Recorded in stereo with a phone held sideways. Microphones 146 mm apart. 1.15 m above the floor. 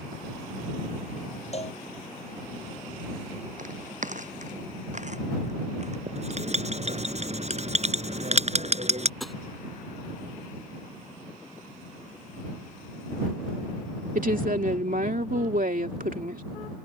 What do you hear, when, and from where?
1.5 s a cowbell: 45° left (ahead or behind)
3.6 s footsteps: 60° right (ahead or behind); by 6.0 s 50° right (ahead or behind)
6.1 s writing: 50° right (ahead or behind)
9.2 s tapping: centre (ahead or behind)
14.2 s a woman speaking: 65° right (ahead or behind)